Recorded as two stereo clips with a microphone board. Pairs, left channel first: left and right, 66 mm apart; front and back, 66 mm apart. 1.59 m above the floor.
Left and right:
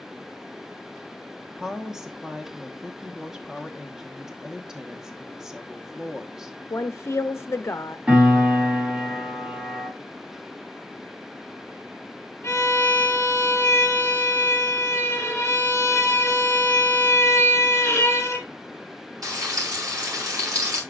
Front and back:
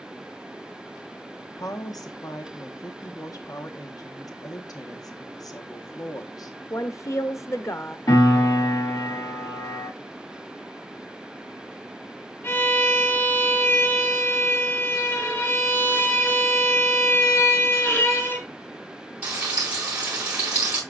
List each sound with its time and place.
1.6 s a woman speaking: 10° right, 1.2 m
6.7 s a woman speaking: 40° left, 0.7 m
8.1 s a piano: 10° right, 4 m
12.4 s a violin: 40° left, 2.5 m
19.2 s frying: 115° right, 5 m